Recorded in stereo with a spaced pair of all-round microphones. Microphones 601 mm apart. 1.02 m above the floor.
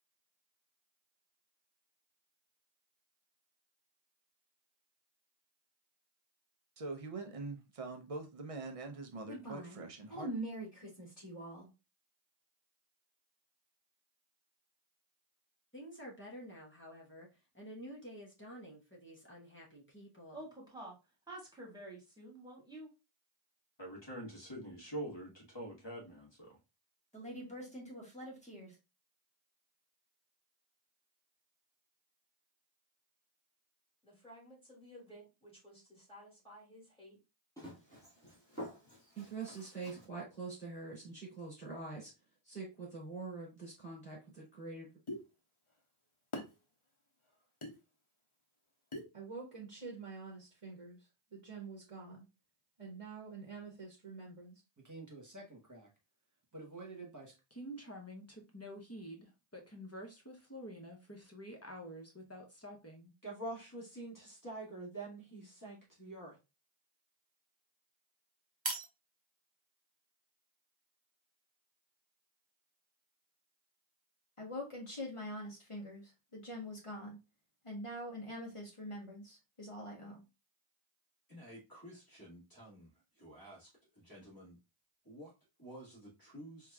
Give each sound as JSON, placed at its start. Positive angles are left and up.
{"t": 6.8, "sound": "a man speaking", "side_deg": -65, "distance_m": 0.8}
{"t": 9.3, "sound": "a woman speaking", "side_deg": 40, "distance_m": 2.5}
{"t": 15.7, "sound": "a woman speaking", "side_deg": 20, "distance_m": 1.1}
{"t": 20.3, "sound": "a woman speaking", "side_deg": -5, "distance_m": 1.4}
{"t": 23.8, "sound": "a man speaking", "side_deg": 45, "distance_m": 1.5}
{"t": 27.1, "sound": "a woman speaking", "side_deg": 10, "distance_m": 1.5}
{"t": 34.0, "sound": "a woman speaking", "side_deg": 10, "distance_m": 2.0}
{"t": 37.6, "sound": "running footsteps", "side_deg": 5, "distance_m": 1.6}
{"t": 39.1, "sound": "a woman speaking", "side_deg": 20, "distance_m": 3.0}
{"t": 45.1, "sound": "a pop", "side_deg": 50, "distance_m": 0.9}
{"t": 49.1, "sound": "a woman speaking", "side_deg": -65, "distance_m": 1.1}
{"t": 54.8, "sound": "a man speaking", "side_deg": -30, "distance_m": 1.3}
{"t": 57.5, "sound": "a woman speaking", "side_deg": 25, "distance_m": 0.8}
{"t": 63.2, "sound": "a woman speaking", "side_deg": 30, "distance_m": 1.9}
{"t": 68.7, "sound": "breaking glass", "side_deg": -25, "distance_m": 0.6}
{"t": 74.4, "sound": "a woman speaking", "side_deg": 55, "distance_m": 1.3}
{"t": 81.3, "sound": "a man speaking", "side_deg": 35, "distance_m": 2.0}